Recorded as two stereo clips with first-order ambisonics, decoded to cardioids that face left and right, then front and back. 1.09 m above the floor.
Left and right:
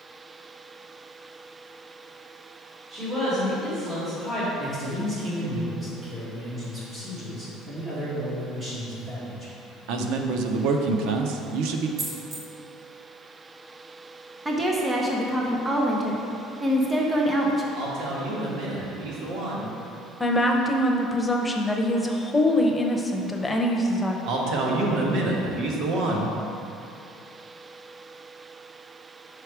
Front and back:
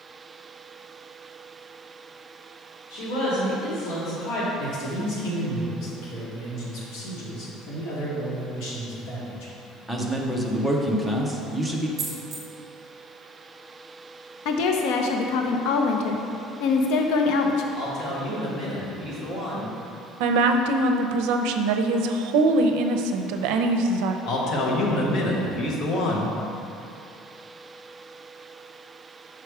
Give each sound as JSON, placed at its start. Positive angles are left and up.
{"t": 2.9, "sound": "a woman speaking", "azimuth_deg": -10, "distance_m": 1.8}
{"t": 4.6, "sound": "a man speaking", "azimuth_deg": -25, "distance_m": 2.0}
{"t": 9.9, "sound": "a man speaking", "azimuth_deg": -90, "distance_m": 0.6}
{"t": 12.0, "sound": "a dropped coin", "azimuth_deg": -130, "distance_m": 1.0}
{"t": 14.4, "sound": "a woman speaking", "azimuth_deg": -10, "distance_m": 0.6}
{"t": 17.7, "sound": "a man speaking", "azimuth_deg": -65, "distance_m": 2.0}
{"t": 20.2, "sound": "a woman speaking", "azimuth_deg": 175, "distance_m": 0.5}
{"t": 24.2, "sound": "a man speaking", "azimuth_deg": -50, "distance_m": 1.1}